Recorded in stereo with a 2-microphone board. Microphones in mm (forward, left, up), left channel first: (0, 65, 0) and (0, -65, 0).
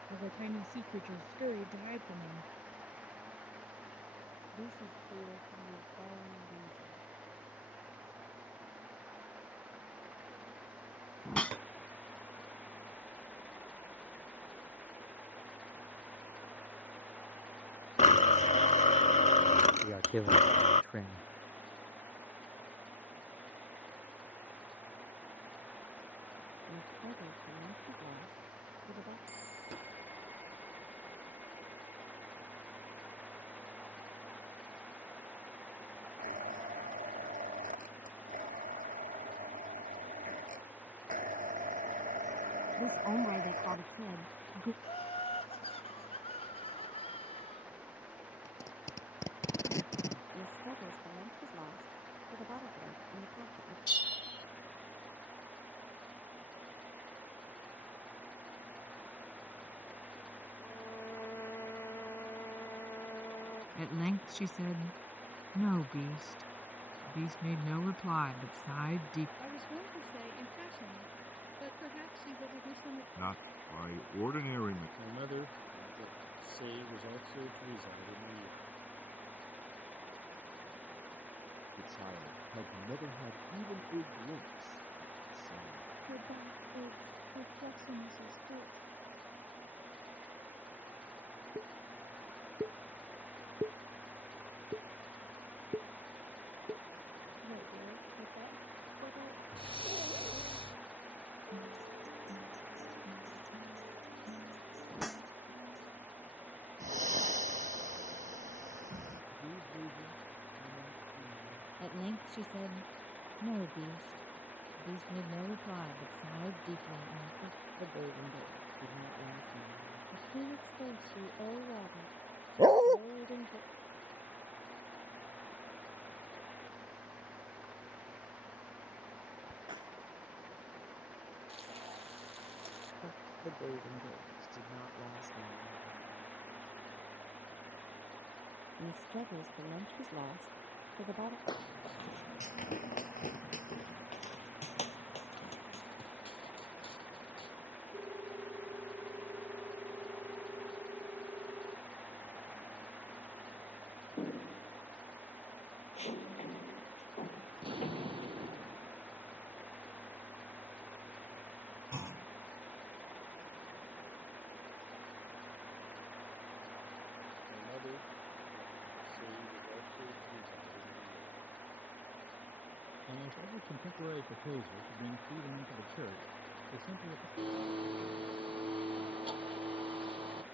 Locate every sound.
0.1 s a woman speaking: 65° right (ahead or behind)
4.5 s a woman speaking: 5° right (ahead or behind)
11.2 s a whoosh: 10° left (ahead or behind)
18.0 s a blender: 60° left (ahead or behind)
19.8 s a man speaking: 10° left (ahead or behind)
26.7 s a woman speaking: 70° right (ahead or behind)
29.3 s a bell: 15° right (ahead or behind)
36.2 s a blender: 75° right (ahead or behind)
42.8 s a woman speaking: 15° right (ahead or behind)
44.8 s laughter: 45° left (ahead or behind)
48.5 s tape being pulled: 25° left (ahead or behind)
50.3 s a woman speaking: 20° right (ahead or behind)
53.9 s a bell: 35° left (ahead or behind)
60.6 s a violin: 20° left (ahead or behind)
63.8 s a woman speaking: 5° left (ahead or behind)
69.4 s a woman speaking: 10° right (ahead or behind)
73.2 s a man speaking: 15° left (ahead or behind)
75.0 s a man speaking: 45° right (ahead or behind)
81.8 s a man speaking: 25° right (ahead or behind)
86.1 s a woman speaking: 75° right (ahead or behind)
91.5 s a pop: 25° right (ahead or behind)
97.4 s a woman speaking: 55° right (ahead or behind)
99.5 s breathing: 40° right (ahead or behind)
101.5 s a guitar: 55° right (ahead or behind)
104.9 s a whoosh: 5° right (ahead or behind)
106.8 s breathing: 65° right (ahead or behind)
109.3 s a man speaking: 10° right (ahead or behind)
111.8 s a woman speaking: centre (ahead or behind)
117.4 s a woman speaking: 85° right
120.1 s a woman speaking: 40° left (ahead or behind)
122.6 s a dog barking: 25° right (ahead or behind)
129.5 s a crack: 35° right (ahead or behind)
131.5 s frying: 45° right (ahead or behind)
133.0 s a woman speaking: 25° left (ahead or behind)
138.8 s a woman speaking: 55° right (ahead or behind)
141.5 s footsteps: 30° left (ahead or behind); by 147.6 s 40° left (ahead or behind)
147.9 s a ringtone: 25° right (ahead or behind)
154.2 s footsteps: 30° left (ahead or behind); by 158.3 s 60° left (ahead or behind)
157.5 s an explosion: 40° right (ahead or behind)
161.9 s a clunk: 20° right (ahead or behind)
167.5 s a man speaking: 35° right (ahead or behind)
173.1 s a man speaking: 40° right (ahead or behind)
177.4 s a blender: 40° right (ahead or behind)